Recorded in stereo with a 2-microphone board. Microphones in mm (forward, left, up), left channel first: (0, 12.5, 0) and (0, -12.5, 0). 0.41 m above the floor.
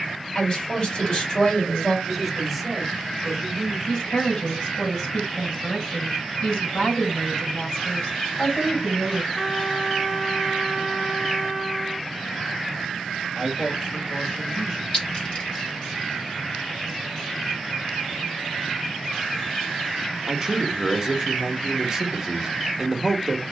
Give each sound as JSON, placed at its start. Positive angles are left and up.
{"t": 0.3, "sound": "a woman speaking", "side_deg": 25, "distance_m": 2.5}
{"t": 2.0, "sound": "a man speaking", "side_deg": -5, "distance_m": 1.4}
{"t": 3.9, "sound": "a woman speaking", "side_deg": 30, "distance_m": 4.0}
{"t": 9.3, "sound": "a trumpet", "side_deg": -20, "distance_m": 2.5}
{"t": 13.3, "sound": "a man speaking", "side_deg": -15, "distance_m": 2.0}
{"t": 14.9, "sound": "a clink", "side_deg": 25, "distance_m": 4.0}
{"t": 20.3, "sound": "a man speaking", "side_deg": -25, "distance_m": 0.8}